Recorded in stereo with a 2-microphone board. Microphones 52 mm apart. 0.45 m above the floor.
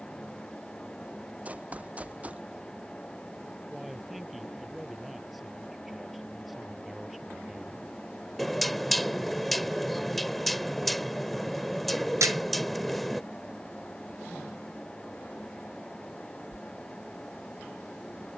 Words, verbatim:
Well, I think he, I'd rather not send Mister Jackson than some embarrassment I know.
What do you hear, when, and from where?
1.4 s running footsteps: 25° right (ahead or behind)
3.7 s a man speaking: 5° right (ahead or behind)
8.4 s knocking: 5° left (ahead or behind)
12.2 s a snare drum: 75° right (ahead or behind)
16.5 s a sliding door: 55° right (ahead or behind)